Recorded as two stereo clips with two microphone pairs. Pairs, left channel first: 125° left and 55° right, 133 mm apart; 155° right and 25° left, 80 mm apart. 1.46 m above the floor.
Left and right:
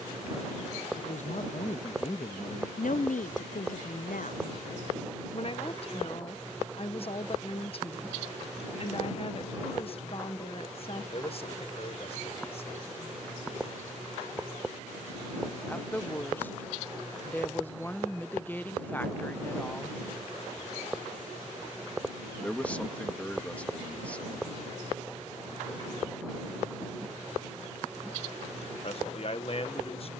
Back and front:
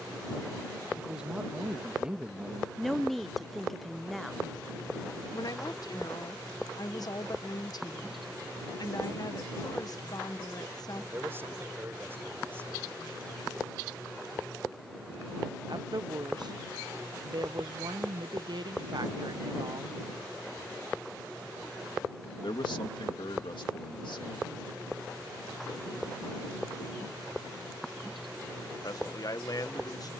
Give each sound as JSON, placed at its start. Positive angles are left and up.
{"t": 1.0, "sound": "a man speaking", "azimuth_deg": 100}
{"t": 2.8, "sound": "a woman speaking", "azimuth_deg": 115}
{"t": 5.3, "sound": "a woman speaking", "azimuth_deg": 165}
{"t": 11.1, "sound": "a man speaking", "azimuth_deg": 85}
{"t": 15.7, "sound": "a woman speaking", "azimuth_deg": 50}
{"t": 22.4, "sound": "a man speaking", "azimuth_deg": -160}
{"t": 28.8, "sound": "a man speaking", "azimuth_deg": 165}